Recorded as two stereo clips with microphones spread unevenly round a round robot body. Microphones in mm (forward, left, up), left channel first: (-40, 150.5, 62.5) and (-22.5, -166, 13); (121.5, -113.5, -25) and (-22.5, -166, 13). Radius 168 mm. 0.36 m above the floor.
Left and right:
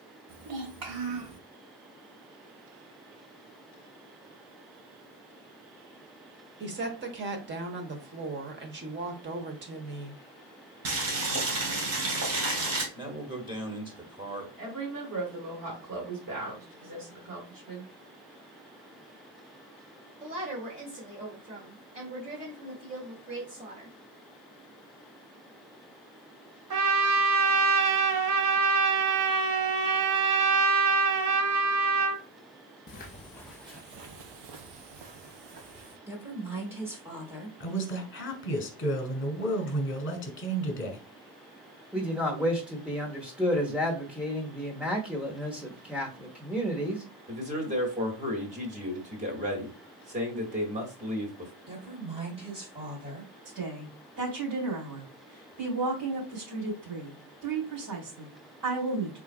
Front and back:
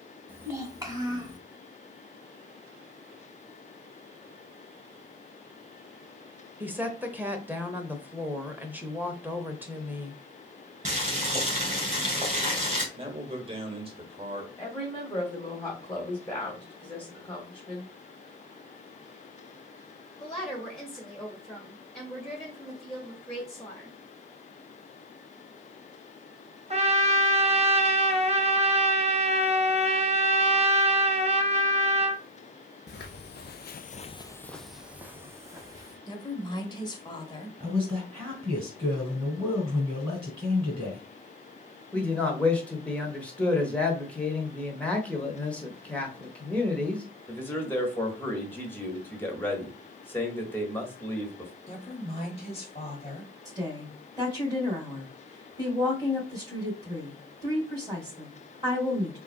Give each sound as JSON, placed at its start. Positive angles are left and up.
{"t": 0.3, "sound": "a child speaking", "azimuth_deg": -75, "distance_m": 1.5}
{"t": 6.6, "sound": "a woman speaking", "azimuth_deg": -70, "distance_m": 1.0}
{"t": 10.8, "sound": "boiling", "azimuth_deg": -110, "distance_m": 2.0}
{"t": 12.9, "sound": "a man speaking", "azimuth_deg": -120, "distance_m": 1.4}
{"t": 14.6, "sound": "a woman speaking", "azimuth_deg": -45, "distance_m": 1.7}
{"t": 20.2, "sound": "a woman speaking", "azimuth_deg": -50, "distance_m": 1.6}
{"t": 26.7, "sound": "a trumpet", "azimuth_deg": -105, "distance_m": 0.9}
{"t": 32.9, "sound": "footsteps", "azimuth_deg": 35, "distance_m": 0.9}
{"t": 36.1, "sound": "a woman speaking", "azimuth_deg": -15, "distance_m": 1.1}
{"t": 37.6, "sound": "a man speaking", "azimuth_deg": 135, "distance_m": 1.2}
{"t": 41.9, "sound": "a man speaking", "azimuth_deg": -20, "distance_m": 1.1}
{"t": 47.3, "sound": "a man speaking", "azimuth_deg": -35, "distance_m": 1.5}
{"t": 51.7, "sound": "a woman speaking", "azimuth_deg": -25, "distance_m": 1.6}
{"t": 53.5, "sound": "a woman speaking", "azimuth_deg": -90, "distance_m": 2.5}